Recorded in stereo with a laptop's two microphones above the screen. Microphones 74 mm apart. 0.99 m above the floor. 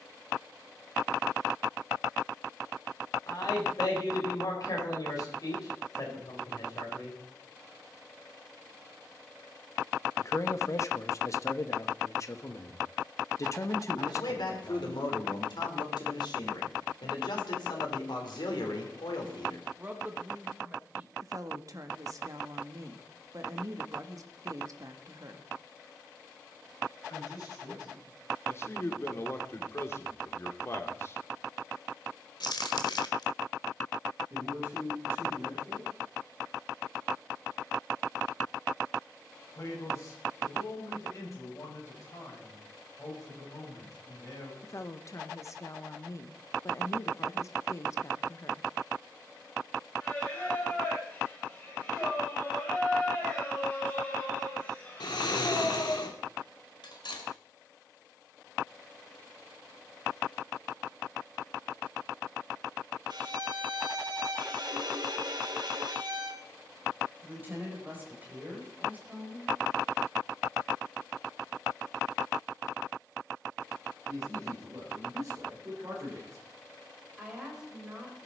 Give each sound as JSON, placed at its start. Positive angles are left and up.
{"t": 3.3, "sound": "a man speaking", "side_deg": 55, "distance_m": 5.5}
{"t": 10.2, "sound": "a man speaking", "side_deg": 45, "distance_m": 1.0}
{"t": 14.0, "sound": "a man speaking", "side_deg": 80, "distance_m": 4.0}
{"t": 19.8, "sound": "a woman speaking", "side_deg": -20, "distance_m": 1.5}
{"t": 21.2, "sound": "a woman speaking", "side_deg": -50, "distance_m": 1.7}
{"t": 27.1, "sound": "a man speaking", "side_deg": 55, "distance_m": 8.5}
{"t": 28.5, "sound": "a man speaking", "side_deg": 35, "distance_m": 2.5}
{"t": 32.4, "sound": "a crack", "side_deg": 70, "distance_m": 1.5}
{"t": 34.3, "sound": "a man speaking", "side_deg": -30, "distance_m": 6.5}
{"t": 39.5, "sound": "a man speaking", "side_deg": 45, "distance_m": 6.5}
{"t": 44.6, "sound": "a woman speaking", "side_deg": 45, "distance_m": 1.0}
{"t": 50.0, "sound": "singing", "side_deg": 25, "distance_m": 4.5}
{"t": 55.0, "sound": "snoring", "side_deg": 80, "distance_m": 1.9}
{"t": 56.8, "sound": "cutlery clinking", "side_deg": 90, "distance_m": 3.0}
{"t": 63.1, "sound": "a violin", "side_deg": -75, "distance_m": 1.9}
{"t": 67.2, "sound": "a woman speaking", "side_deg": -25, "distance_m": 4.0}
{"t": 74.1, "sound": "a man speaking", "side_deg": -45, "distance_m": 4.5}
{"t": 77.2, "sound": "a woman speaking", "side_deg": -10, "distance_m": 4.5}